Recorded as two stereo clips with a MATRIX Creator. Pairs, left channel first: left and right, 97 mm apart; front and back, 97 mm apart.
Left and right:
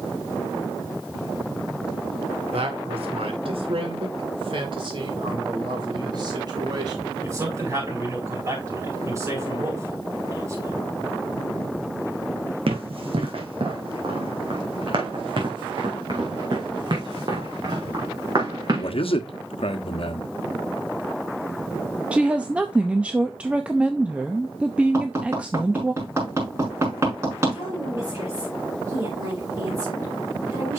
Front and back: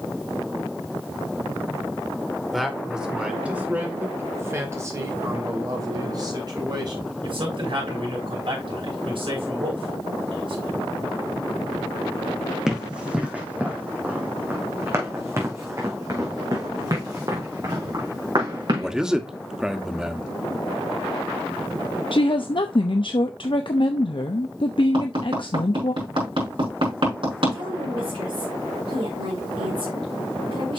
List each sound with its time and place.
2.5 s a man speaking: 90° right, 2 m; by 7.1 s 135° right, 3.5 m
7.2 s a man speaking: 150° right, 6 m
12.7 s running footsteps: 95° right, 2.5 m; by 18.9 s 135° right, 5 m
18.8 s a man speaking: 100° left, 1.1 m
22.1 s a woman speaking: 15° right, 0.7 m
24.9 s tapping: 150° right, 5.5 m
27.5 s a woman speaking: 145° right, 4 m